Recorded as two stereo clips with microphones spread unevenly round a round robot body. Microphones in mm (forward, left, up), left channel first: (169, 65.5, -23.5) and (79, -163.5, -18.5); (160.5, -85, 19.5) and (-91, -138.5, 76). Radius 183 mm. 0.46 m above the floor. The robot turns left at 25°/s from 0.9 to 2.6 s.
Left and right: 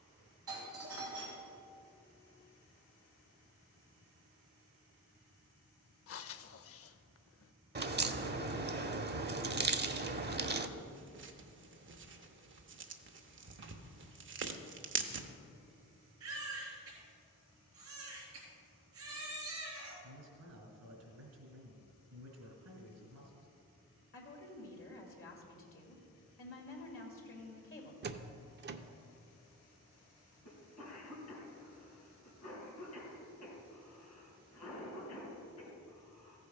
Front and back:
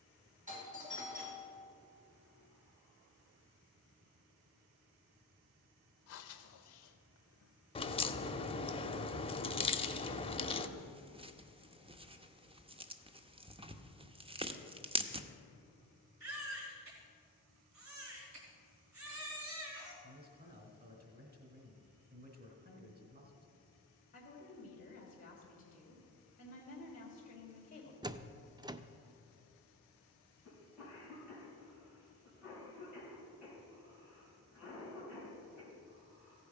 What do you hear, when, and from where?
0.5 s a doorbell: 105° right, 2.5 m; by 1.6 s 120° right, 2.5 m
6.1 s breathing: 40° left, 0.6 m
7.8 s a crack: 60° right, 0.8 m
10.8 s tearing paper: 90° right, 0.8 m
16.2 s a baby crying: 150° right, 3.5 m
20.0 s a man speaking: 110° right, 2.5 m
24.1 s a woman speaking: 55° left, 2 m
28.0 s a door slam: 85° right, 0.5 m
30.4 s a cough: 100° left, 3.5 m